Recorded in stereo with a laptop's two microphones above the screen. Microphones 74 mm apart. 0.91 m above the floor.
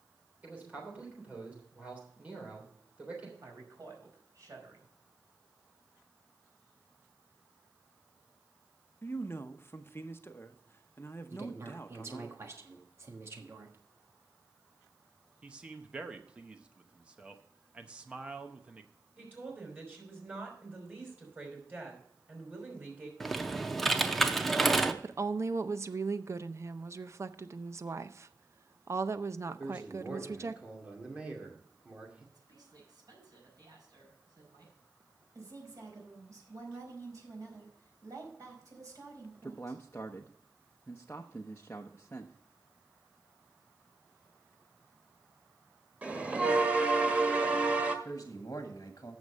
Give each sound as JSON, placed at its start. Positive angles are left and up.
{"t": 0.4, "sound": "a man speaking", "side_deg": -20, "distance_m": 3.5}
{"t": 3.4, "sound": "a man speaking", "side_deg": -50, "distance_m": 4.5}
{"t": 9.0, "sound": "a man speaking", "side_deg": 35, "distance_m": 0.8}
{"t": 11.3, "sound": "a woman speaking", "side_deg": -40, "distance_m": 1.4}
{"t": 15.4, "sound": "a man speaking", "side_deg": -15, "distance_m": 0.8}
{"t": 19.2, "sound": "a woman speaking", "side_deg": -25, "distance_m": 5.0}
{"t": 23.2, "sound": "typing on a keyboard", "side_deg": 0, "distance_m": 0.6}
{"t": 25.0, "sound": "a woman speaking", "side_deg": -40, "distance_m": 0.5}
{"t": 29.6, "sound": "a man speaking", "side_deg": -20, "distance_m": 1.9}
{"t": 32.3, "sound": "a woman speaking", "side_deg": -65, "distance_m": 6.5}
{"t": 35.4, "sound": "a woman speaking", "side_deg": -55, "distance_m": 4.5}
{"t": 39.4, "sound": "a man speaking", "side_deg": 30, "distance_m": 0.7}
{"t": 46.0, "sound": "a bell", "side_deg": -20, "distance_m": 1.6}
{"t": 48.0, "sound": "a man speaking", "side_deg": 55, "distance_m": 1.4}